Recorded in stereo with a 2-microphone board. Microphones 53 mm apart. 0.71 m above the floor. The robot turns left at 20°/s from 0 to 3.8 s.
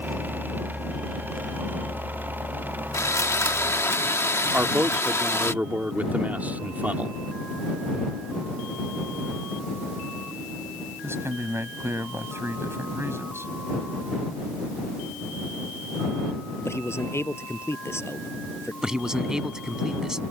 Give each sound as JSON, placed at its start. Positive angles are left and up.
{"t": 2.9, "sound": "sawing", "side_deg": 70}
{"t": 4.5, "sound": "a man speaking", "side_deg": -30}
{"t": 11.0, "sound": "a man speaking", "side_deg": -55}
{"t": 16.6, "sound": "a man speaking", "side_deg": 55}
{"t": 18.8, "sound": "a man speaking", "side_deg": -15}